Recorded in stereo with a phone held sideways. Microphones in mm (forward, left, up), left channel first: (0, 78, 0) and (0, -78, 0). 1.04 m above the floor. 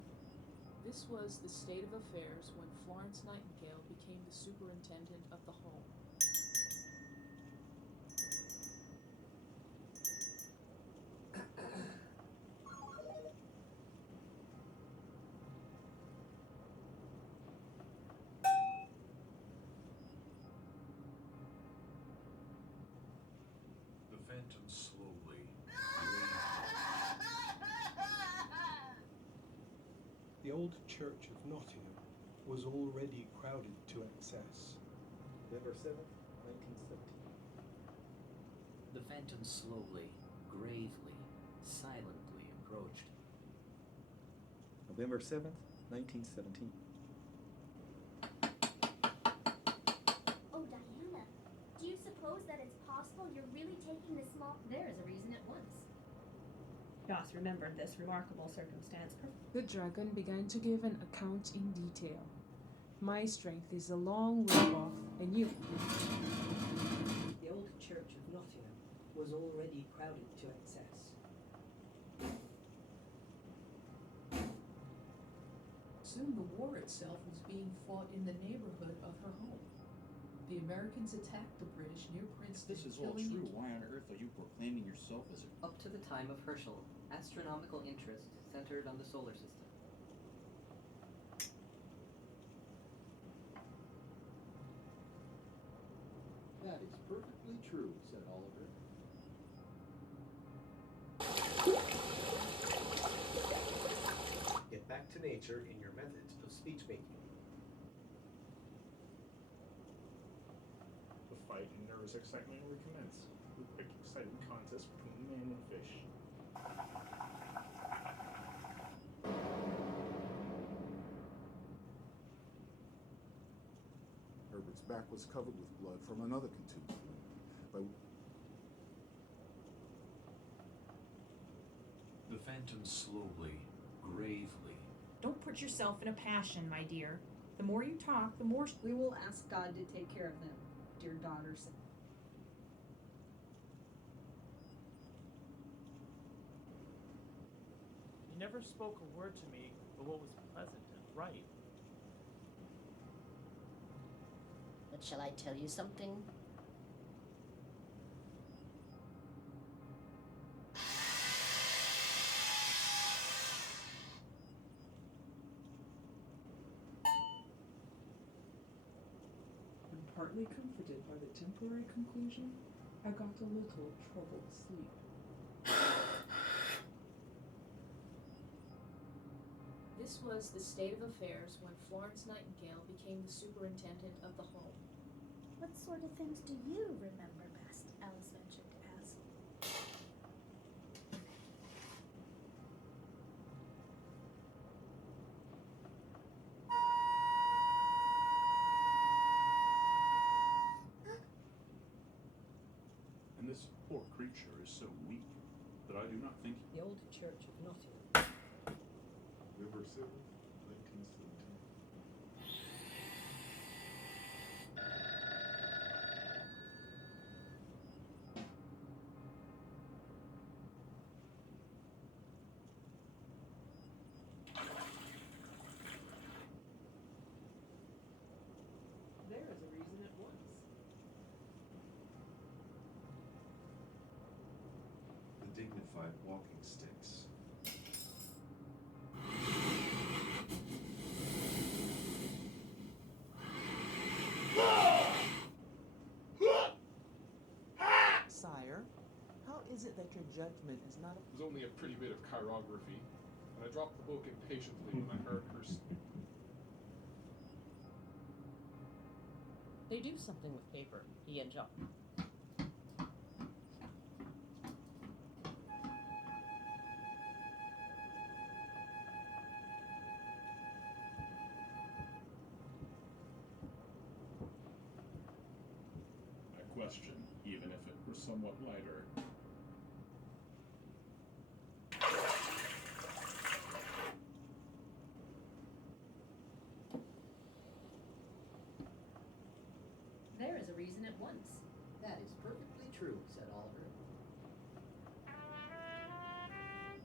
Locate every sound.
0.8 s a woman speaking: 25° left (ahead or behind), 0.7 m
6.2 s a doorbell: 45° right (ahead or behind), 1.3 m
11.3 s throat clearing: 75° left (ahead or behind), 1.0 m
12.7 s a ringtone: 20° left (ahead or behind), 1.8 m
18.4 s a bell: 70° left (ahead or behind), 2 m
24.1 s a man speaking: 15° right (ahead or behind), 2 m
25.7 s crying: 20° right (ahead or behind), 1.1 m
30.4 s a man speaking: 40° right (ahead or behind), 0.7 m
35.4 s a man speaking: 25° left (ahead or behind), 3 m
38.9 s a man speaking: 30° right (ahead or behind), 0.9 m
44.9 s a man speaking: centre (ahead or behind), 0.7 m
48.2 s hammering: 35° left (ahead or behind), 0.9 m
50.5 s a woman speaking: 30° left (ahead or behind), 3 m
54.6 s a woman speaking: 75° left (ahead or behind), 1.6 m
57.1 s a woman speaking: 65° left (ahead or behind), 1.1 m
59.5 s a woman speaking: 20° left (ahead or behind), 0.6 m
64.5 s a rattle: 20° right (ahead or behind), 1.6 m
67.4 s a man speaking: 45° left (ahead or behind), 1.4 m
72.2 s knocking: 40° right (ahead or behind), 0.9 m
76.0 s a woman speaking: 30° right (ahead or behind), 2 m
82.5 s a man speaking: 60° left (ahead or behind), 0.8 m
85.6 s a man speaking: 25° left (ahead or behind), 1.4 m
91.4 s a clink: 15° left (ahead or behind), 3 m
96.6 s a man speaking: 40° left (ahead or behind), 0.9 m
101.2 s a bird: 35° right (ahead or behind), 0.5 m
104.7 s a man speaking: 25° left (ahead or behind), 3 m
111.3 s a man speaking: 40° right (ahead or behind), 0.8 m
116.5 s boiling: 20° left (ahead or behind), 3 m
119.2 s an explosion: 25° left (ahead or behind), 1.1 m
124.5 s a man speaking: 20° left (ahead or behind), 0.5 m
126.9 s a snare drum: 35° left (ahead or behind), 1.3 m
132.3 s a man speaking: 35° right (ahead or behind), 1.9 m
135.2 s a woman speaking: 55° right (ahead or behind), 0.6 m
138.8 s a woman speaking: 30° right (ahead or behind), 1.6 m
148.3 s a man speaking: 10° left (ahead or behind), 0.7 m
154.9 s a woman speaking: centre (ahead or behind), 1.1 m
160.7 s a drill: 20° left (ahead or behind), 1.9 m
167.1 s a bell: 60° left (ahead or behind), 2 m
169.9 s a woman speaking: 60° left (ahead or behind), 1.3 m
175.6 s breathing: 60° left (ahead or behind), 1.4 m
179.9 s a woman speaking: 35° left (ahead or behind), 2 m
185.6 s a woman speaking: 15° right (ahead or behind), 1.2 m
189.6 s a gunshot: 40° right (ahead or behind), 0.6 m
190.9 s a splash: 45° left (ahead or behind), 1.5 m
196.7 s a flute: 20° right (ahead or behind), 0.6 m
201.0 s a gasp: 50° right (ahead or behind), 0.7 m
203.4 s a man speaking: 45° right (ahead or behind), 1.2 m
206.7 s a man speaking: 30° left (ahead or behind), 0.7 m
208.1 s a door slam: 15° left (ahead or behind), 0.5 m
209.5 s a man speaking: 10° left (ahead or behind), 2.5 m
212.3 s a blender: 60° left (ahead or behind), 1.5 m
214.8 s a phone ringing: 50° left (ahead or behind), 0.6 m
218.4 s a snare drum: 30° left (ahead or behind), 2 m
224.5 s a splash: 40° left (ahead or behind), 1.1 m
229.2 s a woman speaking: 55° left (ahead or behind), 1.1 m
235.4 s a man speaking: 30° left (ahead or behind), 2.5 m
237.6 s cutlery clinking: 60° right (ahead or behind), 1.0 m
239.1 s breathing: 40° right (ahead or behind), 1.0 m
244.6 s a scream: 25° left (ahead or behind), 3 m
248.3 s a woman speaking: 25° right (ahead or behind), 0.6 m
251.3 s a man speaking: 25° left (ahead or behind), 2.5 m
254.8 s laughter: 30° left (ahead or behind), 0.9 m
259.9 s a woman speaking: 30° left (ahead or behind), 0.6 m
261.8 s running footsteps: 40° right (ahead or behind), 2.5 m; by 266.4 s 15° left (ahead or behind), 3 m
265.7 s a flute: 40° right (ahead or behind), 1.1 m
271.2 s footsteps: 30° right (ahead or behind), 2.0 m; by 276.1 s 50° left (ahead or behind), 1.8 m
276.5 s a man speaking: 75° left (ahead or behind), 1.4 m
279.2 s a snare drum: 10° left (ahead or behind), 1.0 m
281.9 s a splash: centre (ahead or behind), 1.5 m
286.9 s a drawer: 35° left (ahead or behind), 0.6 m
290.3 s a woman speaking: 70° left (ahead or behind), 1.7 m
292.0 s a man speaking: 20° left (ahead or behind), 3 m
295.3 s a trumpet: 35° left (ahead or behind), 2.5 m